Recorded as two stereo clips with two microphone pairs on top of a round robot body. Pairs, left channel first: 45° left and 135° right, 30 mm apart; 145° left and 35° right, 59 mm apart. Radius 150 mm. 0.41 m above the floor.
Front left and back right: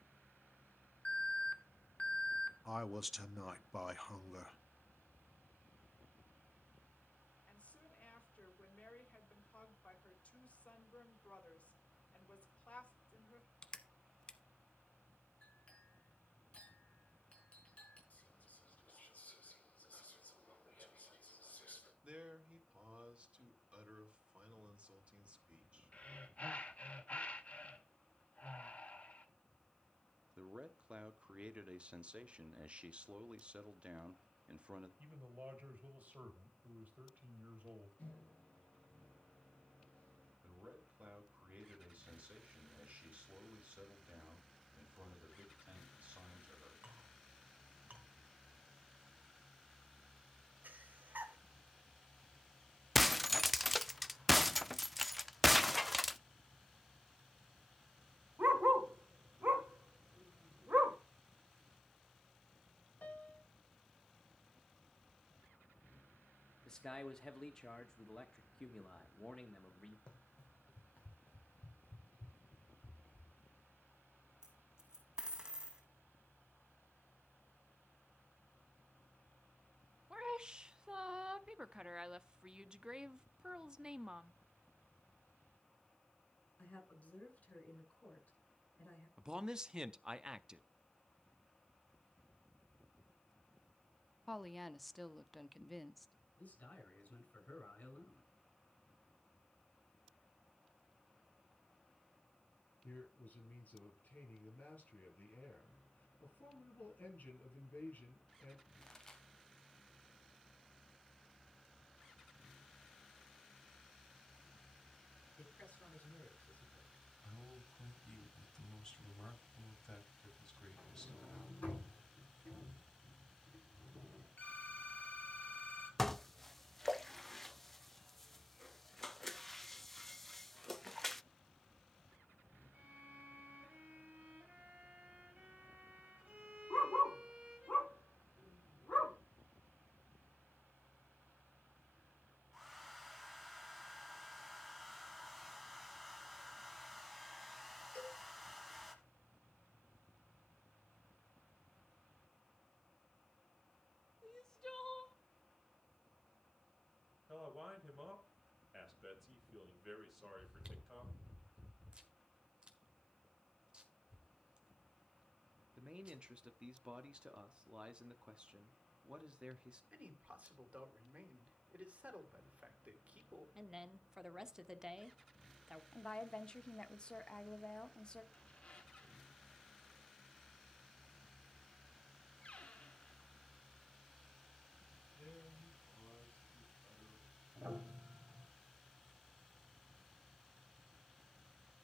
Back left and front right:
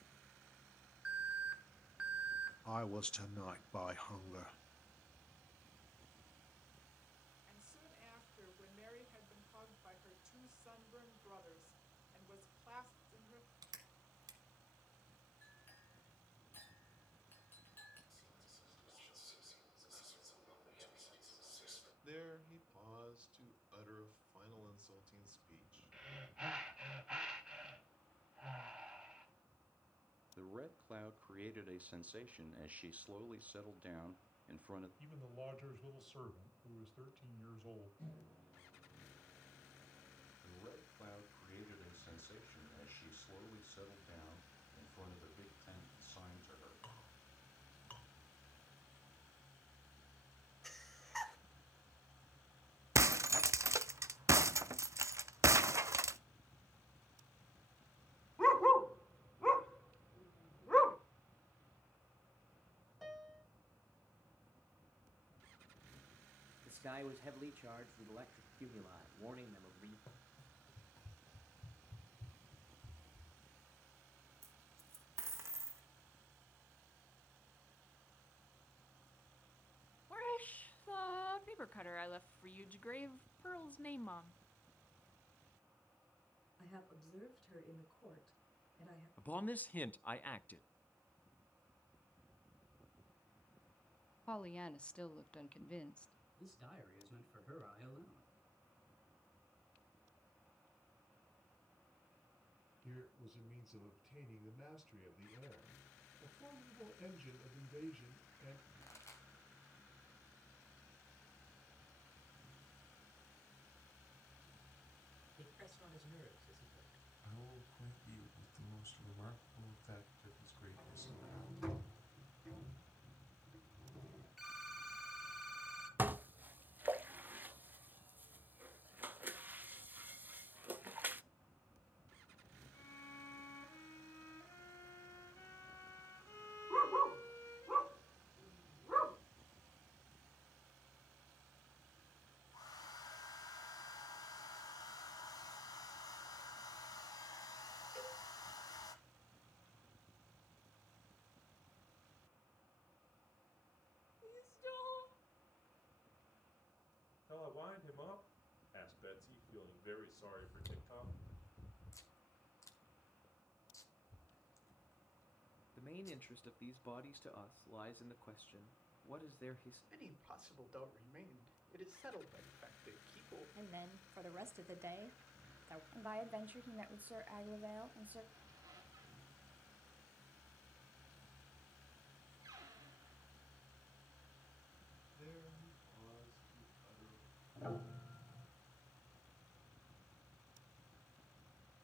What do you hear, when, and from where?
1.1 s an alarm: 35° left, 2 m
2.6 s a man speaking: 110° left, 0.9 m
7.5 s a woman speaking: 40° left, 2.5 m
13.6 s crushing: 20° right, 0.9 m
15.4 s a clink: 85° left, 4.5 m
18.1 s whispering: 60° left, 7.5 m
22.0 s a man speaking: 100° right, 2 m
25.9 s breathing: 45° left, 2 m
30.4 s a man speaking: 95° right, 1.0 m
35.0 s a man speaking: 120° right, 2.5 m
38.0 s a microwave: 75° left, 7 m
40.4 s a man speaking: 170° right, 3.5 m
46.8 s a clink: 150° right, 3 m
50.6 s breathing: 130° right, 0.7 m
53.0 s breaking glass: 35° right, 0.6 m
58.4 s a dog barking: 140° right, 1.0 m
63.0 s a piano: 55° left, 2 m
66.7 s a man speaking: 10° left, 1.3 m
70.1 s running footsteps: 100° left, 1.5 m; by 73.3 s 90° left, 3.5 m
74.4 s a dropped coin: 80° right, 2.5 m
80.1 s a woman speaking: 170° left, 0.8 m
86.6 s a woman speaking: 60° left, 7.5 m
89.2 s a man speaking: 160° left, 0.8 m
94.3 s a woman speaking: 100° left, 0.8 m
96.4 s a man speaking: 55° left, 5.5 m
102.8 s a man speaking: 50° left, 7 m
108.8 s a pop: 110° left, 2 m
115.4 s a woman speaking: 60° left, 8 m
117.2 s a man speaking: 110° left, 4.5 m
120.8 s a sliding door: 55° left, 8 m
124.4 s a phone ringing: 55° left, 7.5 m
126.0 s dishes clattering: 5° right, 0.6 m
132.7 s a violin: 170° left, 3 m
136.7 s a dog barking: 60° left, 7 m
142.5 s a hair dryer: 135° left, 0.7 m
147.9 s a cowbell: 45° left, 5 m
154.2 s crying: 105° left, 0.6 m
157.3 s a man speaking: 135° left, 2.5 m
160.4 s chewing: 170° left, 1.6 m
165.7 s a man speaking: 175° left, 1.1 m
169.9 s a man speaking: 105° right, 2.5 m
173.6 s a woman speaking: 65° right, 1.2 m
175.9 s a woman speaking: 20° left, 1.3 m
178.3 s a squeak: 5° right, 1.1 m
185.1 s a man speaking: 90° left, 4.5 m
187.6 s a piano: 145° right, 3 m